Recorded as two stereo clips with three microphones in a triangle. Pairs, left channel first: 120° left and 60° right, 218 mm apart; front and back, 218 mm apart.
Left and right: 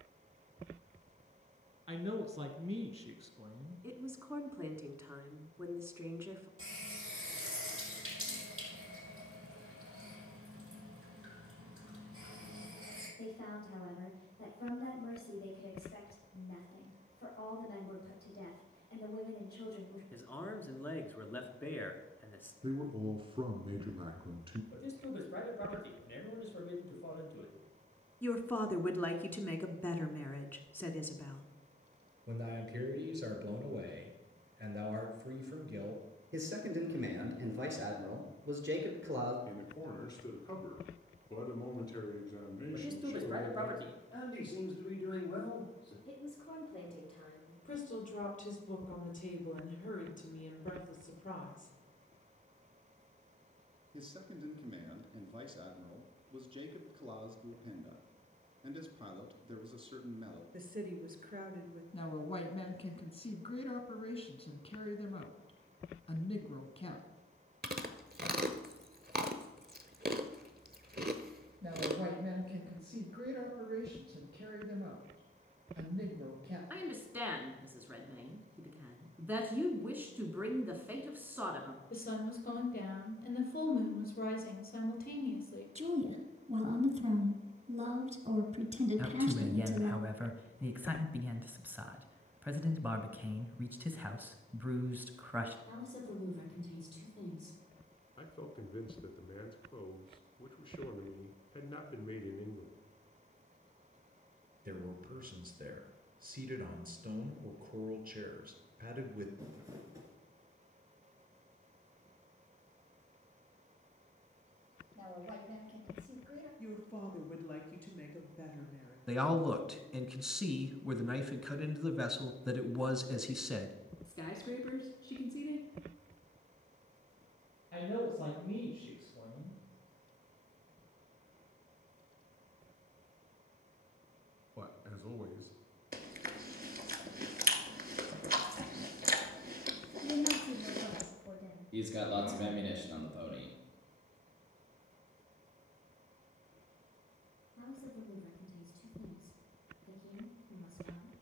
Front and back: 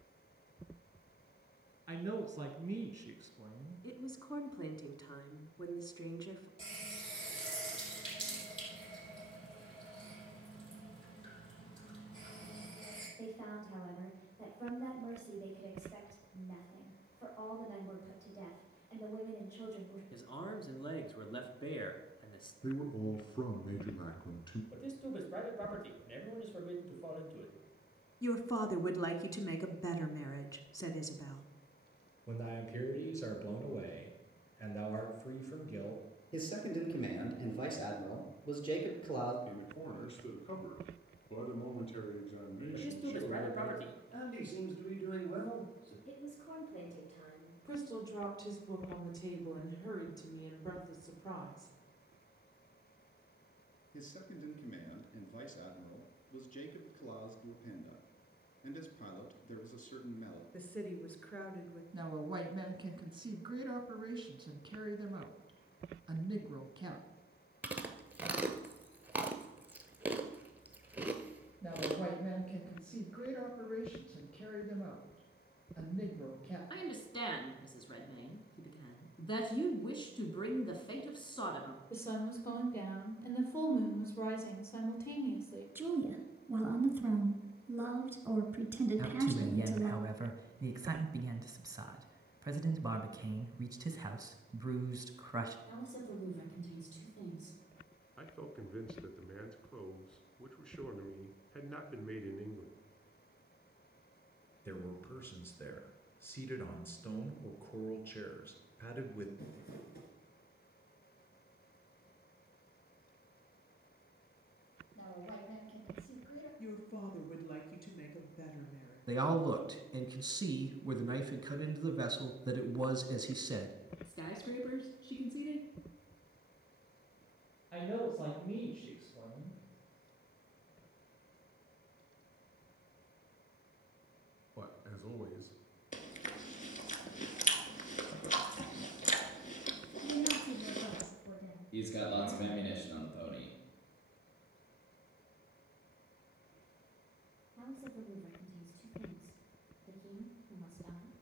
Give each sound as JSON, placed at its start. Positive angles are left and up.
{"t": 1.9, "sound": "a man speaking", "azimuth_deg": -110, "distance_m": 1.5}
{"t": 3.8, "sound": "a woman speaking", "azimuth_deg": -10, "distance_m": 1.0}
{"t": 6.6, "sound": "a running tap", "azimuth_deg": -65, "distance_m": 3.5}
{"t": 13.2, "sound": "a woman speaking", "azimuth_deg": 75, "distance_m": 6.5}
{"t": 20.1, "sound": "a man speaking", "azimuth_deg": 45, "distance_m": 1.2}
{"t": 22.6, "sound": "a man speaking", "azimuth_deg": -35, "distance_m": 1.2}
{"t": 24.7, "sound": "a man speaking", "azimuth_deg": 85, "distance_m": 3.0}
{"t": 28.2, "sound": "a woman speaking", "azimuth_deg": 50, "distance_m": 1.1}
{"t": 32.3, "sound": "a man speaking", "azimuth_deg": -70, "distance_m": 2.5}
{"t": 36.3, "sound": "a man speaking", "azimuth_deg": -65, "distance_m": 3.0}
{"t": 39.5, "sound": "a man speaking", "azimuth_deg": 55, "distance_m": 2.5}
{"t": 42.7, "sound": "a man speaking", "azimuth_deg": -10, "distance_m": 1.9}
{"t": 44.1, "sound": "a man speaking", "azimuth_deg": 50, "distance_m": 5.0}
{"t": 46.0, "sound": "a woman speaking", "azimuth_deg": 55, "distance_m": 4.0}
{"t": 47.6, "sound": "a woman speaking", "azimuth_deg": 70, "distance_m": 3.0}
{"t": 53.9, "sound": "a man speaking", "azimuth_deg": -15, "distance_m": 1.5}
{"t": 60.5, "sound": "a woman speaking", "azimuth_deg": -80, "distance_m": 1.6}
{"t": 61.9, "sound": "a woman speaking", "azimuth_deg": 140, "distance_m": 1.3}
{"t": 67.6, "sound": "chewing", "azimuth_deg": -100, "distance_m": 0.9}
{"t": 71.6, "sound": "a woman speaking", "azimuth_deg": -85, "distance_m": 2.0}
{"t": 76.7, "sound": "a woman speaking", "azimuth_deg": 5, "distance_m": 1.1}
{"t": 81.9, "sound": "a woman speaking", "azimuth_deg": 80, "distance_m": 2.5}
{"t": 85.8, "sound": "a woman speaking", "azimuth_deg": -105, "distance_m": 1.6}
{"t": 89.0, "sound": "a man speaking", "azimuth_deg": -130, "distance_m": 1.1}
{"t": 95.7, "sound": "a woman speaking", "azimuth_deg": 55, "distance_m": 6.0}
{"t": 98.2, "sound": "a man speaking", "azimuth_deg": 80, "distance_m": 1.1}
{"t": 104.7, "sound": "a man speaking", "azimuth_deg": -75, "distance_m": 1.6}
{"t": 109.4, "sound": "crumpling", "azimuth_deg": 10, "distance_m": 2.0}
{"t": 115.0, "sound": "a woman speaking", "azimuth_deg": -10, "distance_m": 4.0}
{"t": 116.6, "sound": "a woman speaking", "azimuth_deg": 35, "distance_m": 1.9}
{"t": 119.1, "sound": "a man speaking", "azimuth_deg": -145, "distance_m": 1.1}
{"t": 124.0, "sound": "a man speaking", "azimuth_deg": 60, "distance_m": 1.2}
{"t": 127.7, "sound": "a man speaking", "azimuth_deg": 85, "distance_m": 2.5}
{"t": 134.6, "sound": "a man speaking", "azimuth_deg": -120, "distance_m": 1.2}
{"t": 135.9, "sound": "chewing", "azimuth_deg": -35, "distance_m": 0.9}
{"t": 140.0, "sound": "a woman speaking", "azimuth_deg": 20, "distance_m": 2.5}
{"t": 141.7, "sound": "a man speaking", "azimuth_deg": -35, "distance_m": 3.0}
{"t": 147.6, "sound": "a woman speaking", "azimuth_deg": 100, "distance_m": 6.5}